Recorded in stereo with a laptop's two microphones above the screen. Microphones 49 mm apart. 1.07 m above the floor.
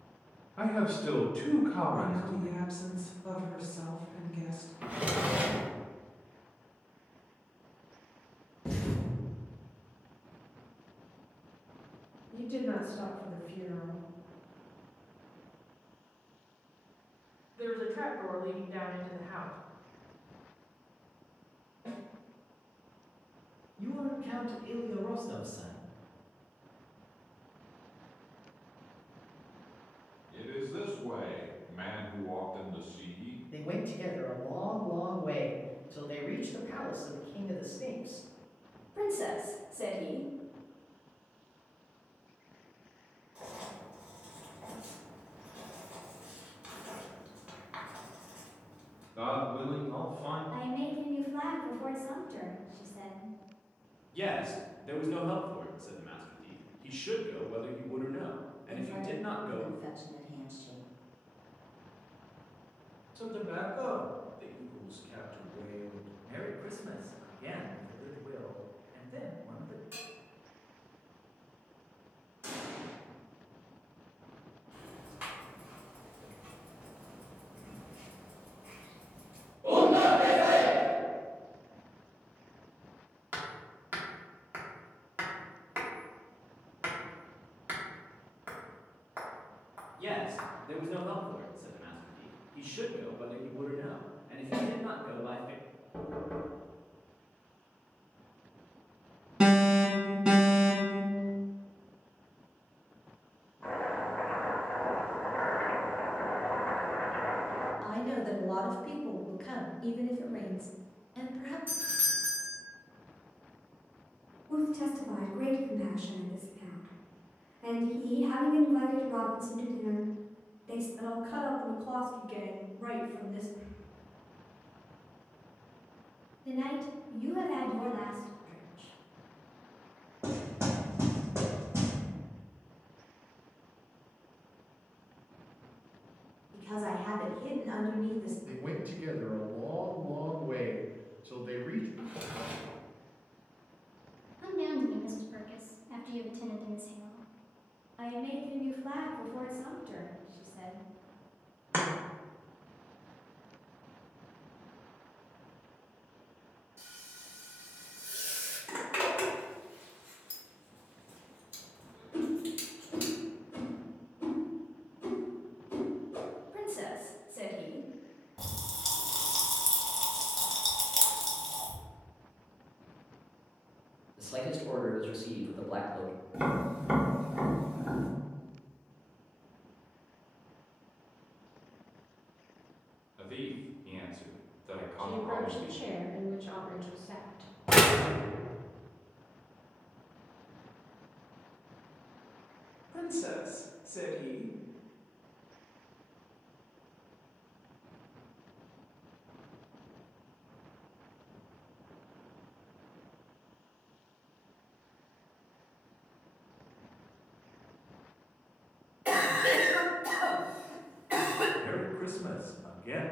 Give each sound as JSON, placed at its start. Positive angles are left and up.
{"t": 0.6, "sound": "a man speaking", "side_deg": 20, "distance_m": 0.5}
{"t": 1.9, "sound": "a woman speaking", "side_deg": 20, "distance_m": 0.7}
{"t": 4.8, "sound": "a drawer", "side_deg": -30, "distance_m": 0.5}
{"t": 8.7, "sound": "a thud", "side_deg": 10, "distance_m": 0.5}
{"t": 12.3, "sound": "a woman speaking", "side_deg": 50, "distance_m": 0.9}
{"t": 17.6, "sound": "a woman speaking", "side_deg": -75, "distance_m": 1.8}
{"t": 21.9, "sound": "a snare drum", "side_deg": -60, "distance_m": 1.9}
{"t": 23.8, "sound": "a man speaking", "side_deg": -40, "distance_m": 0.8}
{"t": 30.3, "sound": "a man speaking", "side_deg": -30, "distance_m": 0.7}
{"t": 33.5, "sound": "a man speaking", "side_deg": 40, "distance_m": 1.0}
{"t": 38.9, "sound": "a woman speaking", "side_deg": -60, "distance_m": 1.5}
{"t": 43.4, "sound": "writing", "side_deg": -30, "distance_m": 1.7}
{"t": 49.2, "sound": "a man speaking", "side_deg": -25, "distance_m": 0.6}
{"t": 50.5, "sound": "a woman speaking", "side_deg": -60, "distance_m": 1.3}
{"t": 54.1, "sound": "a man speaking", "side_deg": 15, "distance_m": 0.8}
{"t": 58.7, "sound": "a woman speaking", "side_deg": -60, "distance_m": 1.3}
{"t": 63.1, "sound": "a man speaking", "side_deg": -35, "distance_m": 1.2}
{"t": 66.2, "sound": "a man speaking", "side_deg": -55, "distance_m": 0.7}
{"t": 69.9, "sound": "a bell", "side_deg": -65, "distance_m": 1.4}
{"t": 72.4, "sound": "a pop", "side_deg": -65, "distance_m": 1.1}
{"t": 74.7, "sound": "ticking", "side_deg": -45, "distance_m": 1.8}
{"t": 79.6, "sound": "a shout", "side_deg": -70, "distance_m": 0.7}
{"t": 83.3, "sound": "hammering", "side_deg": -50, "distance_m": 0.8}
{"t": 90.0, "sound": "a man speaking", "side_deg": -60, "distance_m": 1.1}
{"t": 94.5, "sound": "a snare drum", "side_deg": -25, "distance_m": 1.3}
{"t": 95.9, "sound": "knocking", "side_deg": 5, "distance_m": 1.0}
{"t": 99.4, "sound": "an alarm", "side_deg": -20, "distance_m": 1.7}
{"t": 103.6, "sound": "chopping", "side_deg": 25, "distance_m": 0.7}
{"t": 107.8, "sound": "a woman speaking", "side_deg": 10, "distance_m": 0.6}
{"t": 111.7, "sound": "a doorbell", "side_deg": -50, "distance_m": 1.2}
{"t": 114.5, "sound": "a woman speaking", "side_deg": -45, "distance_m": 1.5}
{"t": 121.0, "sound": "a woman speaking", "side_deg": -40, "distance_m": 1.2}
{"t": 123.6, "sound": "breathing", "side_deg": -20, "distance_m": 0.7}
{"t": 126.5, "sound": "a woman speaking", "side_deg": 5, "distance_m": 1.2}
{"t": 130.2, "sound": "knocking", "side_deg": -65, "distance_m": 1.1}
{"t": 136.5, "sound": "a woman speaking", "side_deg": -35, "distance_m": 1.9}
{"t": 138.4, "sound": "a man speaking", "side_deg": -35, "distance_m": 0.5}
{"t": 142.0, "sound": "a drawer", "side_deg": -30, "distance_m": 0.5}
{"t": 144.4, "sound": "a woman speaking", "side_deg": -45, "distance_m": 0.8}
{"t": 148.0, "sound": "a woman speaking", "side_deg": -30, "distance_m": 0.7}
{"t": 151.7, "sound": "chopping", "side_deg": -55, "distance_m": 0.5}
{"t": 156.8, "sound": "frying", "side_deg": -60, "distance_m": 1.4}
{"t": 158.7, "sound": "a zipper", "side_deg": -50, "distance_m": 1.8}
{"t": 162.1, "sound": "a whoosh", "side_deg": 45, "distance_m": 0.9}
{"t": 166.5, "sound": "a woman speaking", "side_deg": -40, "distance_m": 0.9}
{"t": 168.4, "sound": "a pop", "side_deg": 5, "distance_m": 0.9}
{"t": 174.2, "sound": "a man speaking", "side_deg": -10, "distance_m": 0.6}
{"t": 176.3, "sound": "tapping", "side_deg": -30, "distance_m": 1.0}
{"t": 183.2, "sound": "a man speaking", "side_deg": -20, "distance_m": 1.1}
{"t": 185.0, "sound": "a woman speaking", "side_deg": 0, "distance_m": 0.7}
{"t": 187.7, "sound": "a door slam", "side_deg": 10, "distance_m": 0.6}
{"t": 192.9, "sound": "a woman speaking", "side_deg": 60, "distance_m": 0.8}
{"t": 209.1, "sound": "a cough", "side_deg": -40, "distance_m": 1.7}
{"t": 211.6, "sound": "a man speaking", "side_deg": 55, "distance_m": 0.6}